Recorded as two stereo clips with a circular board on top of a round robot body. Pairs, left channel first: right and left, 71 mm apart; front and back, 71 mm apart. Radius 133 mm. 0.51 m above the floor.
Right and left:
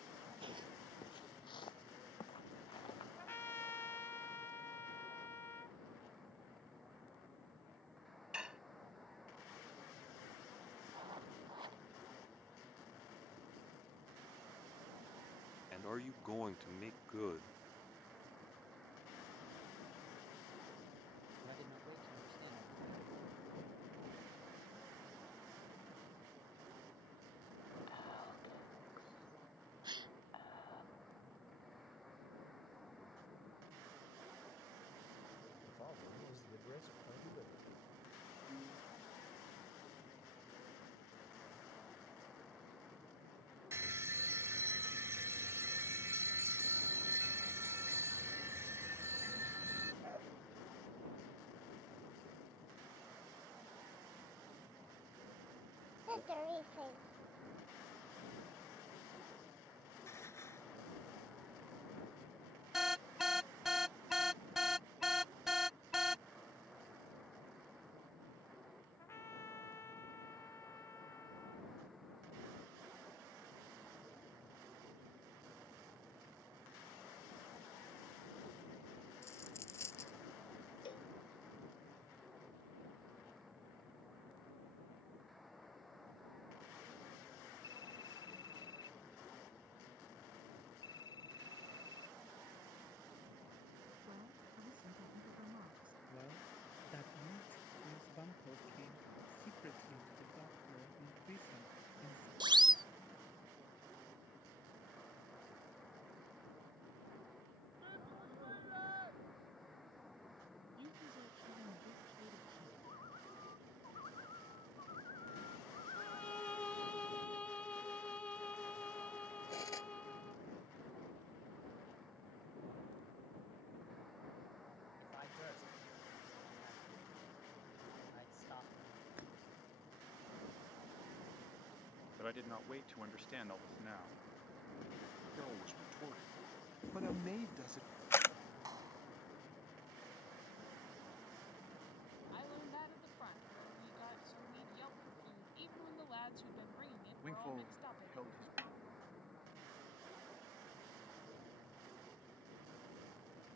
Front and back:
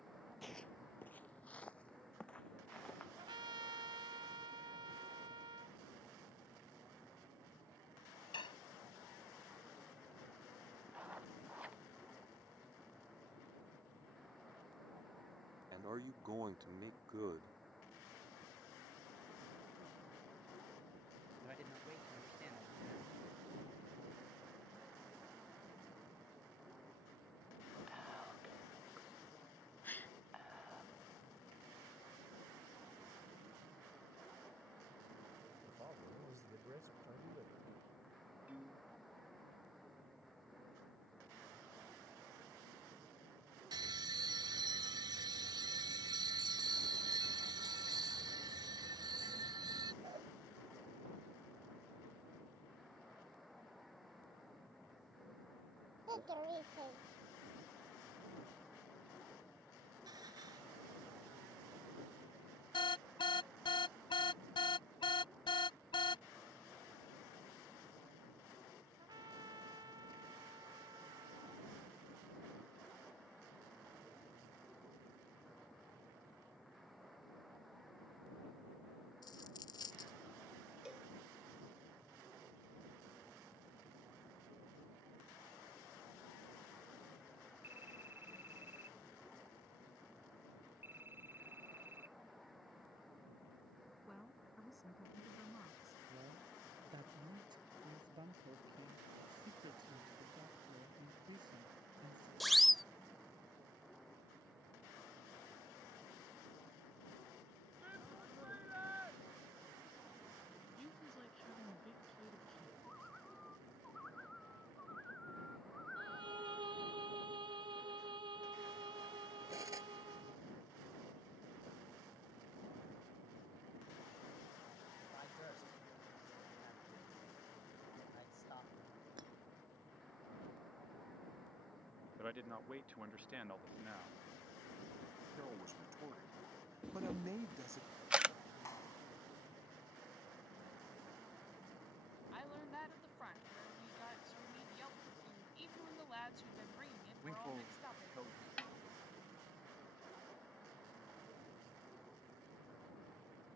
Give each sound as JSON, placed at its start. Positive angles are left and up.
{"t": 0.4, "sound": "footsteps", "azimuth_deg": 90}
{"t": 3.2, "sound": "a trumpet", "azimuth_deg": -155}
{"t": 8.3, "sound": "dishes clattering", "azimuth_deg": 10}
{"t": 10.9, "sound": "writing", "azimuth_deg": 105}
{"t": 15.7, "sound": "a man speaking", "azimuth_deg": -170}
{"t": 21.4, "sound": "a man speaking", "azimuth_deg": 105}
{"t": 27.9, "sound": "whispering", "azimuth_deg": -100}
{"t": 29.8, "sound": "a gasp", "azimuth_deg": 65}
{"t": 35.7, "sound": "a man speaking", "azimuth_deg": -135}
{"t": 38.5, "sound": "a piano", "azimuth_deg": 125}
{"t": 43.7, "sound": "a bell", "azimuth_deg": 145}
{"t": 50.0, "sound": "a dog barking", "azimuth_deg": 150}
{"t": 56.1, "sound": "a child speaking", "azimuth_deg": 160}
{"t": 60.1, "sound": "dishes clattering", "azimuth_deg": -145}
{"t": 62.7, "sound": "an alarm", "azimuth_deg": 5}
{"t": 69.0, "sound": "a trumpet", "azimuth_deg": -145}
{"t": 79.2, "sound": "a dropped coin", "azimuth_deg": -35}
{"t": 80.8, "sound": "a cowbell", "azimuth_deg": -100}
{"t": 87.6, "sound": "a phone ringing", "azimuth_deg": -120}
{"t": 94.1, "sound": "a woman speaking", "azimuth_deg": 90}
{"t": 96.1, "sound": "a man speaking", "azimuth_deg": -155}
{"t": 102.4, "sound": "a siren", "azimuth_deg": 90}
{"t": 107.8, "sound": "a shout", "azimuth_deg": 110}
{"t": 110.8, "sound": "a woman speaking", "azimuth_deg": 85}
{"t": 112.8, "sound": "a bird", "azimuth_deg": -85}
{"t": 116.0, "sound": "a violin", "azimuth_deg": -165}
{"t": 119.5, "sound": "cutlery clinking", "azimuth_deg": -135}
{"t": 125.0, "sound": "a man speaking", "azimuth_deg": -40}
{"t": 129.2, "sound": "breaking glass", "azimuth_deg": 155}
{"t": 132.2, "sound": "a man speaking", "azimuth_deg": 145}
{"t": 135.4, "sound": "a man speaking", "azimuth_deg": 160}
{"t": 136.8, "sound": "a camera shutter", "azimuth_deg": -115}
{"t": 138.7, "sound": "a clap", "azimuth_deg": 50}
{"t": 142.3, "sound": "a woman speaking", "azimuth_deg": -95}
{"t": 147.2, "sound": "a man speaking", "azimuth_deg": 140}
{"t": 148.6, "sound": "a snare drum", "azimuth_deg": 60}